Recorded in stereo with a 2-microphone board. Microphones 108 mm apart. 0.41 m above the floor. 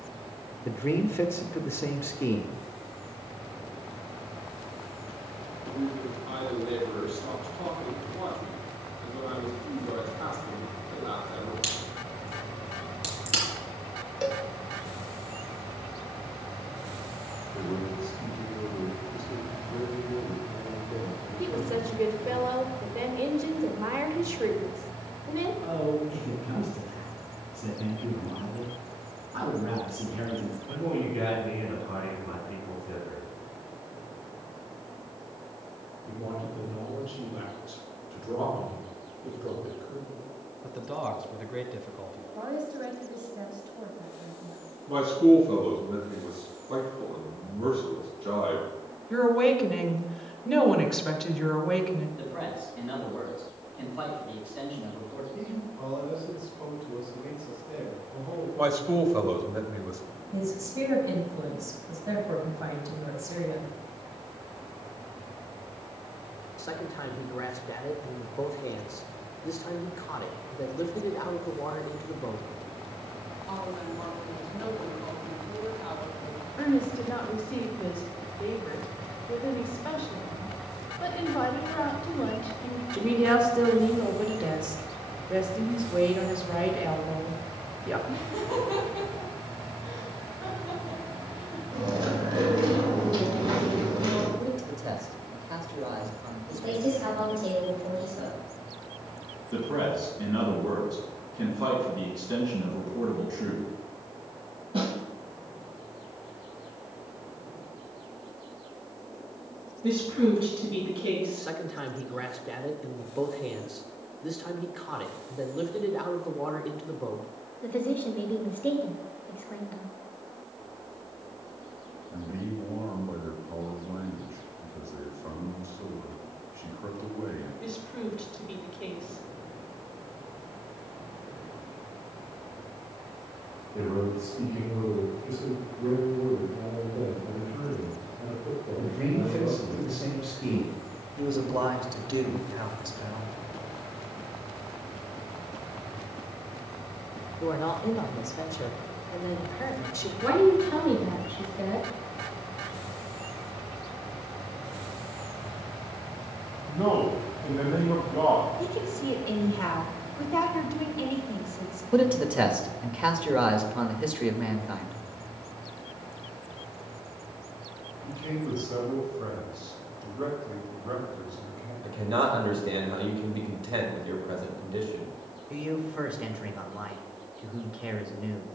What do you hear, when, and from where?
0.7 s a man speaking: 25° left (ahead or behind), 0.8 m
5.6 s a man speaking: 70° right (ahead or behind), 3 m
11.6 s a crack: 75° right (ahead or behind), 2.5 m
14.2 s a cowbell: 5° right (ahead or behind), 0.6 m
17.5 s a man speaking: 15° left (ahead or behind), 1.4 m
21.4 s a woman speaking: 30° right (ahead or behind), 1.1 m
25.6 s a man speaking: 70° right (ahead or behind), 4 m
30.7 s a man speaking: 70° right (ahead or behind), 4 m
36.0 s a man speaking: 25° right (ahead or behind), 4 m
40.6 s a man speaking: 10° right (ahead or behind), 1.2 m
42.4 s a woman speaking: 40° right (ahead or behind), 2.5 m
44.9 s a man speaking: 55° right (ahead or behind), 4 m
49.1 s a woman speaking: 5° left (ahead or behind), 1.1 m
52.2 s a man speaking: 10° right (ahead or behind), 2.5 m
55.3 s a man speaking: 10° right (ahead or behind), 3 m
58.6 s a man speaking: 30° right (ahead or behind), 1.3 m
60.3 s a woman speaking: 35° right (ahead or behind), 2.5 m
66.6 s a man speaking: 30° left (ahead or behind), 0.8 m
73.5 s a woman speaking: 5° right (ahead or behind), 2.5 m
76.6 s a woman speaking: 20° left (ahead or behind), 1.5 m
82.9 s a woman speaking: 10° right (ahead or behind), 1.3 m
88.1 s laughter: 25° right (ahead or behind), 3 m
91.7 s chewing: 50° right (ahead or behind), 2 m
94.4 s a man speaking: 35° right (ahead or behind), 1.4 m
96.5 s a woman speaking: 50° right (ahead or behind), 2.5 m
99.5 s a man speaking: 40° right (ahead or behind), 4 m
104.7 s a snare drum: 65° right (ahead or behind), 2 m
109.8 s a woman speaking: 55° right (ahead or behind), 4.5 m
111.4 s a man speaking: centre (ahead or behind), 0.9 m
117.6 s a woman speaking: 15° left (ahead or behind), 1.1 m
122.1 s a man speaking: 25° right (ahead or behind), 1.6 m
127.6 s a woman speaking: 10° left (ahead or behind), 1.5 m
133.7 s a man speaking: 30° right (ahead or behind), 2.5 m
138.8 s a man speaking: 5° right (ahead or behind), 1.7 m
141.2 s a man speaking: 45° right (ahead or behind), 1.2 m
147.4 s a woman speaking: 30° left (ahead or behind), 0.8 m
150.2 s a woman speaking: 20° right (ahead or behind), 1.8 m
156.7 s a man speaking: 15° right (ahead or behind), 1.7 m
158.6 s a woman speaking: 30° left (ahead or behind), 0.9 m
161.9 s a man speaking: 10° right (ahead or behind), 1.0 m
168.0 s a man speaking: 50° right (ahead or behind), 2 m
171.8 s a man speaking: 55° right (ahead or behind), 1.7 m
175.5 s a man speaking: 15° right (ahead or behind), 1.1 m